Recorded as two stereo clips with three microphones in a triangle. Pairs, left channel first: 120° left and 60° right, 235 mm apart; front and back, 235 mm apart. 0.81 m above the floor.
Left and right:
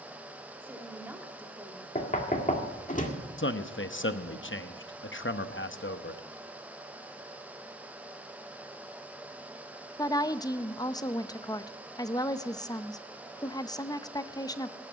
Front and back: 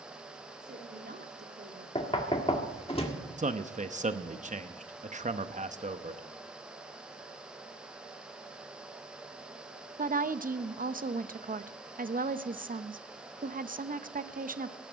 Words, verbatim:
Sonia's face suddenly changed. A tremor passed over it. But Ayajin also went to court, as well as his sons, who had some expectation of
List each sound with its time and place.
0.6 s a woman speaking: 140° right, 1.9 m
1.9 s knocking: 65° left, 1.7 m
3.4 s a man speaking: 125° left, 0.8 m
10.0 s a woman speaking: 175° right, 0.5 m